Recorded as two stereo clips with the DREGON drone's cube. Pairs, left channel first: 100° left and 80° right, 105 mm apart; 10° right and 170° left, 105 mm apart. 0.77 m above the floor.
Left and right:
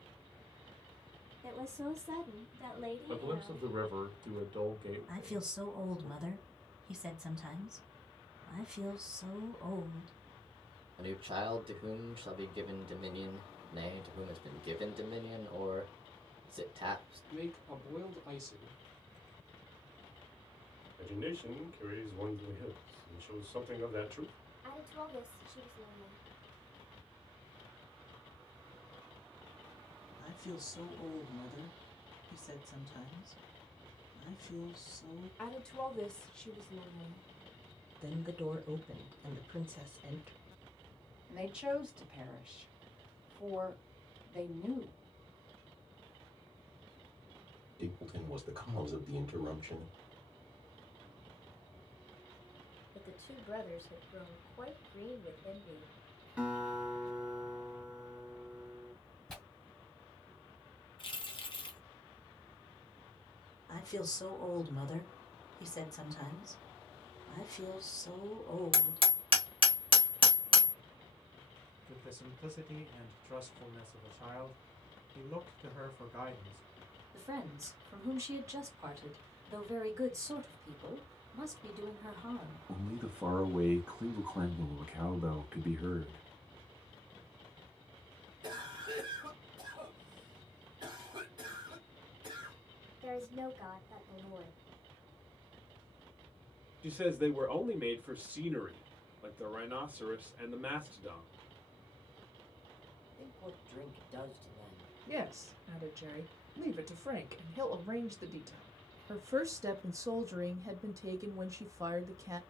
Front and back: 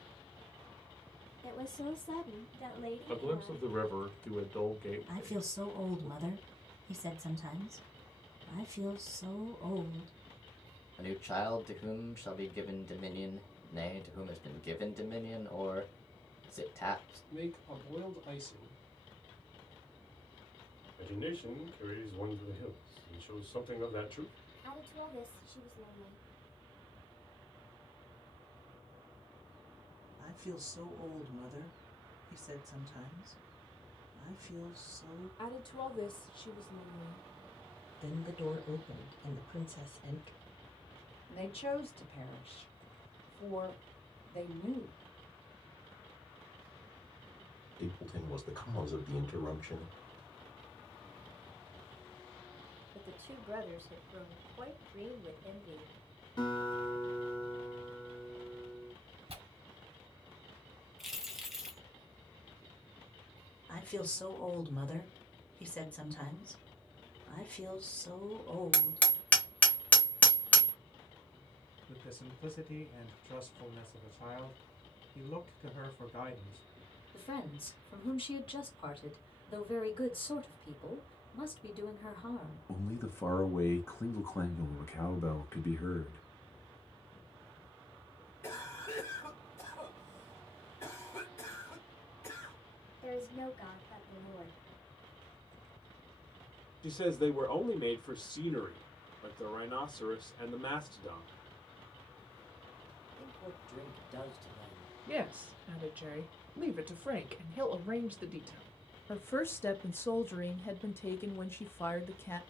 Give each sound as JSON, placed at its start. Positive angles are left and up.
{"t": 1.4, "sound": "a woman speaking", "azimuth_deg": -45, "distance_m": 0.5}
{"t": 3.1, "sound": "a man speaking", "azimuth_deg": -90, "distance_m": 0.8}
{"t": 5.1, "sound": "a woman speaking", "azimuth_deg": -155, "distance_m": 1.2}
{"t": 11.0, "sound": "a man speaking", "azimuth_deg": -70, "distance_m": 1.4}
{"t": 17.3, "sound": "a man speaking", "azimuth_deg": 5, "distance_m": 1.4}
{"t": 21.0, "sound": "a man speaking", "azimuth_deg": -15, "distance_m": 1.4}
{"t": 24.6, "sound": "a woman speaking", "azimuth_deg": -5, "distance_m": 1.6}
{"t": 30.2, "sound": "a woman speaking", "azimuth_deg": 130, "distance_m": 0.9}
{"t": 35.4, "sound": "a woman speaking", "azimuth_deg": 20, "distance_m": 1.0}
{"t": 38.0, "sound": "a woman speaking", "azimuth_deg": -10, "distance_m": 1.6}
{"t": 41.3, "sound": "a woman speaking", "azimuth_deg": 0, "distance_m": 1.2}
{"t": 47.8, "sound": "a man speaking", "azimuth_deg": -75, "distance_m": 1.2}
{"t": 53.0, "sound": "a woman speaking", "azimuth_deg": 125, "distance_m": 0.7}
{"t": 56.4, "sound": "a guitar", "azimuth_deg": -5, "distance_m": 0.8}
{"t": 59.3, "sound": "tearing paper", "azimuth_deg": -175, "distance_m": 0.8}
{"t": 61.0, "sound": "keys jangling", "azimuth_deg": 85, "distance_m": 0.6}
{"t": 63.7, "sound": "a woman speaking", "azimuth_deg": 60, "distance_m": 1.0}
{"t": 68.7, "sound": "hammering", "azimuth_deg": -85, "distance_m": 0.9}
{"t": 71.9, "sound": "a man speaking", "azimuth_deg": -5, "distance_m": 1.7}
{"t": 77.1, "sound": "a woman speaking", "azimuth_deg": -25, "distance_m": 1.3}
{"t": 82.7, "sound": "a man speaking", "azimuth_deg": -20, "distance_m": 0.6}
{"t": 88.4, "sound": "a cough", "azimuth_deg": -65, "distance_m": 1.1}
{"t": 93.0, "sound": "a woman speaking", "azimuth_deg": -25, "distance_m": 1.5}
{"t": 96.8, "sound": "a man speaking", "azimuth_deg": -10, "distance_m": 0.9}
{"t": 103.2, "sound": "a man speaking", "azimuth_deg": 75, "distance_m": 1.0}
{"t": 105.1, "sound": "a woman speaking", "azimuth_deg": -120, "distance_m": 0.8}
{"t": 109.1, "sound": "a woman speaking", "azimuth_deg": -65, "distance_m": 0.5}